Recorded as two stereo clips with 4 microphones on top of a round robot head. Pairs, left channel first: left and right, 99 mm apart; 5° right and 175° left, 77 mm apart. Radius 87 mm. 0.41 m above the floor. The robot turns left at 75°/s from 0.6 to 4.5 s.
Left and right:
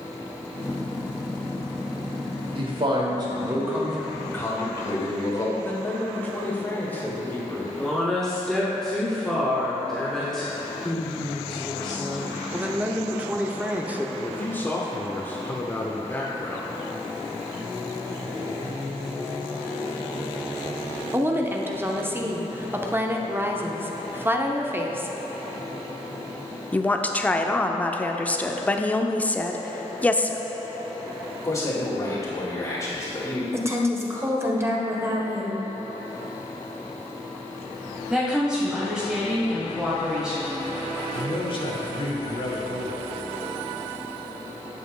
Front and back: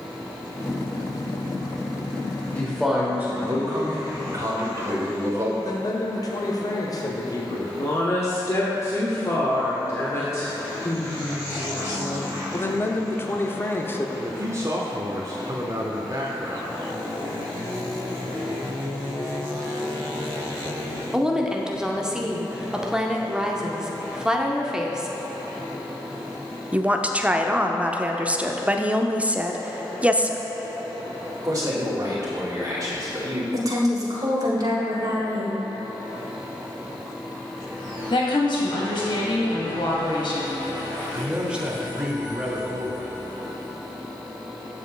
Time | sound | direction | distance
2.5 | a man speaking | 75° right | 2 m
5.5 | a man speaking | 20° left | 1.7 m
7.8 | a woman speaking | 5° left | 1.5 m
12.5 | a man speaking | 30° right | 0.8 m
14.2 | a man speaking | 150° left | 1.0 m
21.1 | a woman speaking | 115° right | 0.9 m
26.7 | a woman speaking | 140° left | 0.8 m
31.4 | a man speaking | 135° left | 2.5 m
33.5 | a woman speaking | 150° right | 1.7 m
38.1 | a woman speaking | 5° right | 2.5 m
41.1 | a man speaking | 105° left | 1.4 m